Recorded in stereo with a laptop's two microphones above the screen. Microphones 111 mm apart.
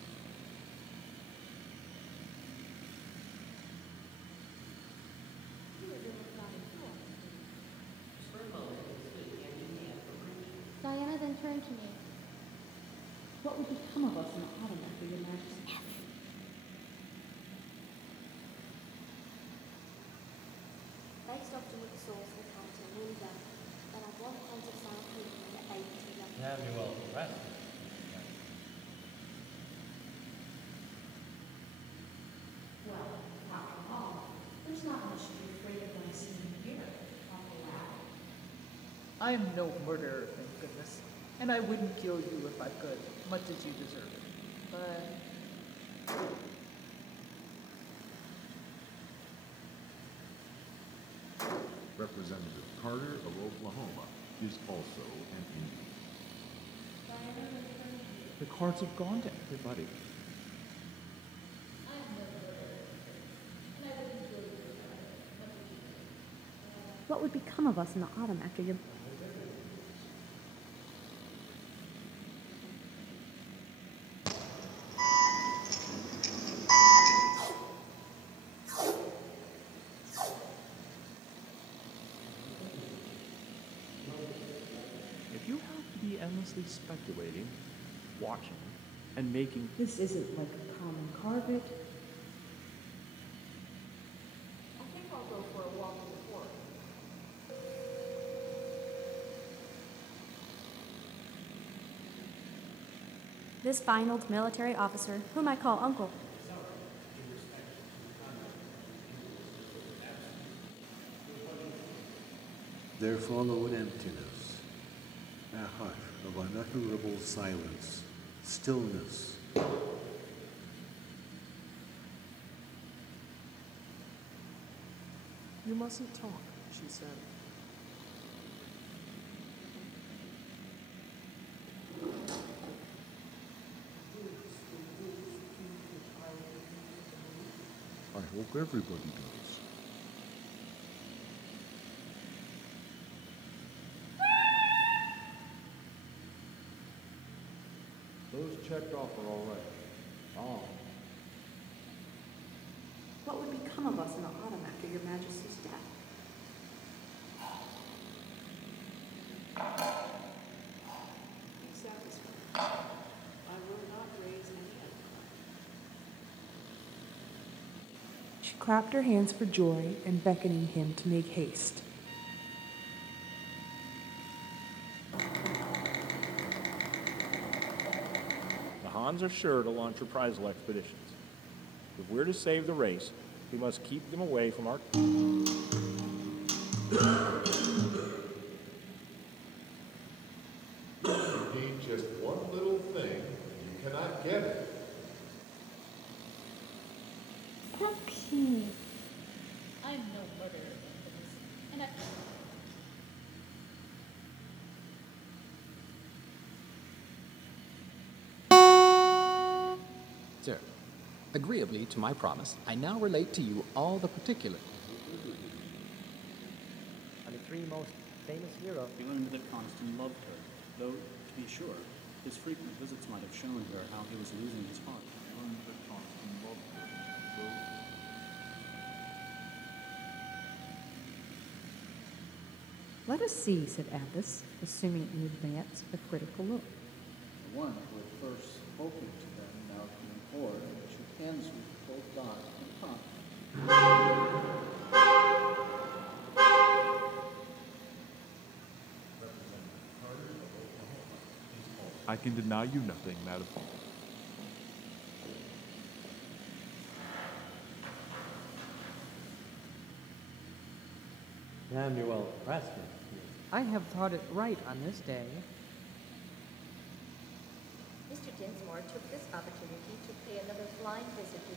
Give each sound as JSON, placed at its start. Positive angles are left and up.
{"t": 5.7, "sound": "a woman speaking", "side_deg": 45, "distance_m": 3.5}
{"t": 8.1, "sound": "a man speaking", "side_deg": 15, "distance_m": 5.5}
{"t": 10.8, "sound": "a woman speaking", "side_deg": -35, "distance_m": 1.8}
{"t": 13.4, "sound": "a woman speaking", "side_deg": 60, "distance_m": 1.7}
{"t": 15.7, "sound": "whispering", "side_deg": 55, "distance_m": 0.9}
{"t": 21.3, "sound": "a woman speaking", "side_deg": 30, "distance_m": 2.0}
{"t": 26.4, "sound": "a man speaking", "side_deg": -10, "distance_m": 5.0}
{"t": 32.8, "sound": "a woman speaking", "side_deg": 80, "distance_m": 6.0}
{"t": 39.2, "sound": "a woman speaking", "side_deg": 30, "distance_m": 2.0}
{"t": 46.1, "sound": "a gunshot", "side_deg": 30, "distance_m": 0.7}
{"t": 52.0, "sound": "a man speaking", "side_deg": 35, "distance_m": 0.9}
{"t": 57.1, "sound": "a woman speaking", "side_deg": 75, "distance_m": 5.0}
{"t": 58.4, "sound": "a woman speaking", "side_deg": -10, "distance_m": 0.7}
{"t": 61.9, "sound": "a woman speaking", "side_deg": 60, "distance_m": 4.0}
{"t": 67.1, "sound": "a woman speaking", "side_deg": -20, "distance_m": 0.5}
{"t": 68.9, "sound": "a man speaking", "side_deg": 75, "distance_m": 5.5}
{"t": 74.3, "sound": "an alarm", "side_deg": 35, "distance_m": 5.0}
{"t": 77.3, "sound": "tape being pulled", "side_deg": -35, "distance_m": 1.5}
{"t": 82.2, "sound": "a man speaking", "side_deg": 85, "distance_m": 5.0}
{"t": 84.0, "sound": "a man speaking", "side_deg": -25, "distance_m": 9.0}
{"t": 85.3, "sound": "a woman speaking", "side_deg": 0, "distance_m": 0.7}
{"t": 89.8, "sound": "a woman speaking", "side_deg": 70, "distance_m": 1.5}
{"t": 94.8, "sound": "a woman speaking", "side_deg": 45, "distance_m": 5.0}
{"t": 97.5, "sound": "a phone ringing", "side_deg": 30, "distance_m": 3.0}
{"t": 103.6, "sound": "a woman speaking", "side_deg": -20, "distance_m": 0.6}
{"t": 106.2, "sound": "a man speaking", "side_deg": 70, "distance_m": 6.5}
{"t": 113.0, "sound": "a man speaking", "side_deg": -25, "distance_m": 1.9}
{"t": 119.6, "sound": "hammering", "side_deg": 75, "distance_m": 3.5}
{"t": 125.7, "sound": "a woman speaking", "side_deg": -25, "distance_m": 1.4}
{"t": 131.7, "sound": "a drawer", "side_deg": -40, "distance_m": 1.7}
{"t": 133.9, "sound": "a man speaking", "side_deg": 45, "distance_m": 5.0}
{"t": 138.1, "sound": "a man speaking", "side_deg": 30, "distance_m": 0.5}
{"t": 144.2, "sound": "singing", "side_deg": -45, "distance_m": 4.0}
{"t": 148.3, "sound": "a man speaking", "side_deg": -5, "distance_m": 1.2}
{"t": 153.3, "sound": "a woman speaking", "side_deg": -20, "distance_m": 2.0}
{"t": 157.4, "sound": "cutlery clinking", "side_deg": -35, "distance_m": 8.0}
{"t": 161.6, "sound": "a woman speaking", "side_deg": 75, "distance_m": 3.0}
{"t": 168.4, "sound": "a woman speaking", "side_deg": -20, "distance_m": 0.6}
{"t": 172.1, "sound": "a trumpet", "side_deg": 60, "distance_m": 1.4}
{"t": 175.1, "sound": "typing on a keyboard", "side_deg": 50, "distance_m": 2.0}
{"t": 178.8, "sound": "a man speaking", "side_deg": -45, "distance_m": 0.6}
{"t": 184.9, "sound": "a guitar", "side_deg": -60, "distance_m": 2.5}
{"t": 186.9, "sound": "a cough", "side_deg": -55, "distance_m": 9.5}
{"t": 191.3, "sound": "a man speaking", "side_deg": -50, "distance_m": 4.0}
{"t": 197.6, "sound": "a child speaking", "side_deg": 65, "distance_m": 0.5}
{"t": 199.8, "sound": "a woman speaking", "side_deg": 60, "distance_m": 1.8}
{"t": 202.0, "sound": "a gunshot", "side_deg": 10, "distance_m": 8.5}
{"t": 208.5, "sound": "a guitar", "side_deg": -10, "distance_m": 0.5}
{"t": 210.4, "sound": "a man speaking", "side_deg": -45, "distance_m": 0.6}
{"t": 214.7, "sound": "a man speaking", "side_deg": 75, "distance_m": 2.0}
{"t": 217.2, "sound": "a man speaking", "side_deg": -10, "distance_m": 0.6}
{"t": 219.0, "sound": "a man speaking", "side_deg": -75, "distance_m": 1.2}
{"t": 225.3, "sound": "a man speaking", "side_deg": 40, "distance_m": 1.3}
{"t": 226.7, "sound": "a trumpet", "side_deg": -15, "distance_m": 5.5}
{"t": 233.1, "sound": "a woman speaking", "side_deg": 20, "distance_m": 0.6}
{"t": 237.4, "sound": "a man speaking", "side_deg": 60, "distance_m": 1.8}
{"t": 243.5, "sound": "a car horn", "side_deg": -35, "distance_m": 4.5}
{"t": 249.2, "sound": "a man speaking", "side_deg": -85, "distance_m": 4.0}
{"t": 252.1, "sound": "a man speaking", "side_deg": 20, "distance_m": 0.5}
{"t": 253.6, "sound": "footsteps", "side_deg": -40, "distance_m": 3.0}
{"t": 256.7, "sound": "a crack", "side_deg": 60, "distance_m": 7.5}
{"t": 261.7, "sound": "a man speaking", "side_deg": -25, "distance_m": 0.9}
{"t": 263.5, "sound": "a man speaking", "side_deg": -30, "distance_m": 0.6}
{"t": 268.1, "sound": "a woman speaking", "side_deg": 10, "distance_m": 3.0}